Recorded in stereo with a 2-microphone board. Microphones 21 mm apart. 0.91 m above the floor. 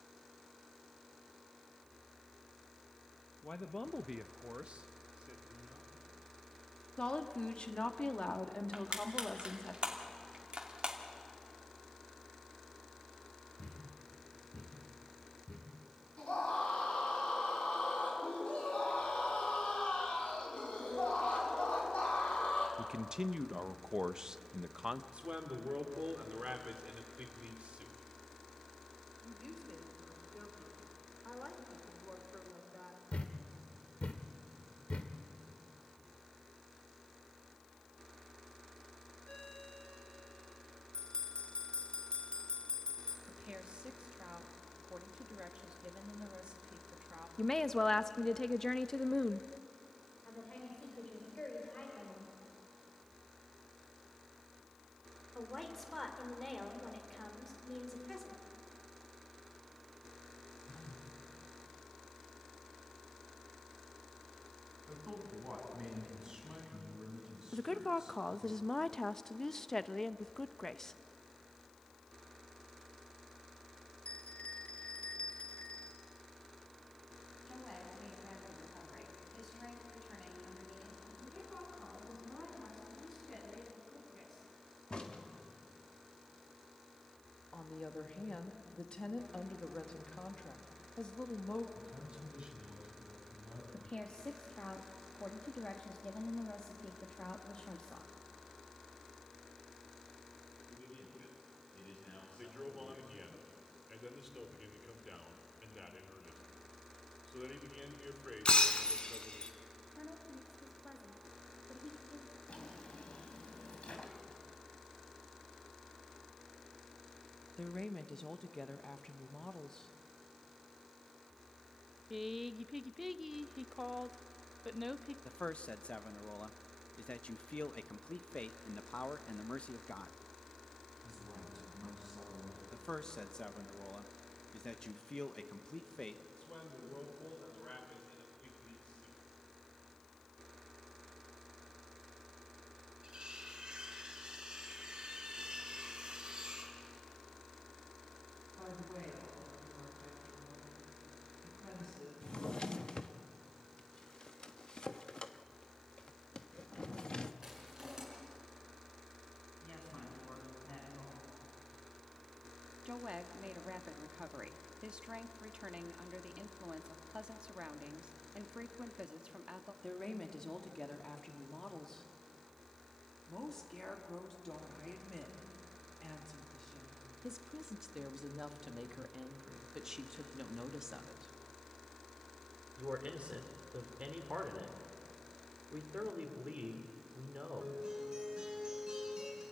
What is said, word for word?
Why, the bumblebee, of course, said Bruno. Solid food should not be allowed until convalescence has passed. We continued our course in the con- swam the whirlpool and the rapids in a fig leaf suit. You do stay over, don't you? I like people who are fur like that. Prepare six trout according to directions given in the recipe for trout. You may as well ask me to take a journey to the moon. And the tiny secret is very hiding. A white spot in the nail when it comes means a present. For the good of our cause, it is my task to live steadily and with good grace. On the other hand, the tenant under the renting contract has little motive. Prepare six trout according to directions given in the recipe for trout with shrimp sauce. It is now. They drove on again, and then the snow began to come down, and that in earnest, so that he began to be afraid. Colonel Fleets was pleasant, but he did. Their raiment is altogether after new models. Piggy, piggy, piggy, he called, but no pig. The first, said Savonarola, is that you feel a complete faith in the power and the mercy of God. The first, said Savonarola, is that you feel a complete faith. Swam the whirlpool and the rapids in a fig leaf suit. By the way, Doeg made a rapid recovery, his strength returning under the influence of pleasant surroundings and frequent visits from Ethel. Their raiment is altogether after new models. Most scarecrows don't, I admit, answered the sheriff. His presence there was enough to make her angry, but she took no notice of it. You are innocent of any part of it. We thoroughly believe we know.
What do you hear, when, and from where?
3.4 s a man speaking: 55° left (ahead or behind), 1.0 m; by 6.0 s 80° right, 2.5 m
7.0 s a woman speaking: 50° left (ahead or behind), 1.3 m
8.7 s crushing: 50° right (ahead or behind), 2.5 m
13.6 s a thud: 60° left (ahead or behind), 4 m
16.2 s a scream: 70° left (ahead or behind), 7 m
22.8 s a man speaking: 30° right (ahead or behind), 0.7 m
25.1 s a man speaking: 80° right, 2.5 m
29.2 s a woman speaking: 5° left (ahead or behind), 3 m
33.1 s a thud: 80° left, 1.5 m
39.3 s a ringtone: 90° left, 8.5 m
40.9 s a bell: 55° left (ahead or behind), 1.4 m
43.3 s a woman speaking: 60° right (ahead or behind), 1.6 m
47.4 s a woman speaking: 20° left (ahead or behind), 0.5 m
50.2 s a woman speaking: 75° left (ahead or behind), 3 m
55.4 s a woman speaking: 10° left (ahead or behind), 3 m
60.7 s a phone buzzing: 75° left (ahead or behind), 1.6 m
64.9 s a man speaking: 25° right (ahead or behind), 5.5 m
67.5 s a woman speaking: 20° left (ahead or behind), 0.7 m
74.0 s a bell: 85° left, 0.9 m
77.5 s a woman speaking: 10° left (ahead or behind), 7.5 m
81.2 s a woman speaking: 10° left (ahead or behind), 7.5 m
84.9 s a crack: 50° left (ahead or behind), 2 m
87.5 s a woman speaking: 50° left (ahead or behind), 1.6 m
91.8 s a man speaking: 50° right (ahead or behind), 6 m
93.7 s a woman speaking: 50° left (ahead or behind), 1.2 m
100.7 s a man speaking: 85° left, 6 m
102.4 s a man speaking: 15° right (ahead or behind), 3 m
108.5 s breaking glass: 50° left (ahead or behind), 1.4 m
110.0 s a woman speaking: centre (ahead or behind), 1.4 m
112.5 s a drawer: 80° left, 2.5 m
117.6 s a woman speaking: 30° left (ahead or behind), 0.9 m
122.1 s a woman speaking: 5° right (ahead or behind), 0.6 m
125.2 s a man speaking: 65° left (ahead or behind), 0.6 m
131.0 s a man speaking: 5° left (ahead or behind), 6 m
132.7 s a man speaking: 35° left (ahead or behind), 1.0 m
136.4 s a man speaking: 75° left (ahead or behind), 4.5 m
143.0 s cutlery clinking: 45° right (ahead or behind), 3 m
148.6 s a woman speaking: 30° left (ahead or behind), 7 m
152.2 s a drawer: 40° left (ahead or behind), 0.8 m
157.4 s crushing: 25° right (ahead or behind), 7 m
159.6 s a woman speaking: 70° left (ahead or behind), 7.5 m
162.8 s a woman speaking: 55° right (ahead or behind), 1.2 m
169.8 s a woman speaking: 25° left (ahead or behind), 1.7 m
173.3 s a woman speaking: 15° left (ahead or behind), 1.9 m
177.2 s a woman speaking: 20° right (ahead or behind), 1.2 m
182.8 s a man speaking: 80° right, 2.5 m
187.6 s a guitar: 35° right (ahead or behind), 6.5 m